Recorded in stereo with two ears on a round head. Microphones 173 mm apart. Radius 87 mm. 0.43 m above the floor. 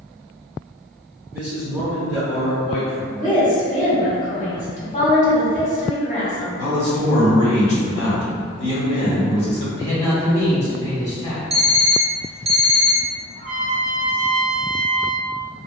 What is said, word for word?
Liz spin with coins to fall into the thick stony grass on the While the wall. storm raged without, the young man was But had not the means to pay this tax.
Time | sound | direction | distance
1.3 | a man speaking | 10° right (ahead or behind) | 1.2 m
3.1 | a woman speaking | 40° left (ahead or behind) | 1.0 m
6.6 | a man speaking | 35° left (ahead or behind) | 1.0 m
9.8 | a man speaking | 15° left (ahead or behind) | 0.8 m
11.5 | an alarm clock | 35° right (ahead or behind) | 0.6 m
13.4 | a trumpet | 35° left (ahead or behind) | 0.5 m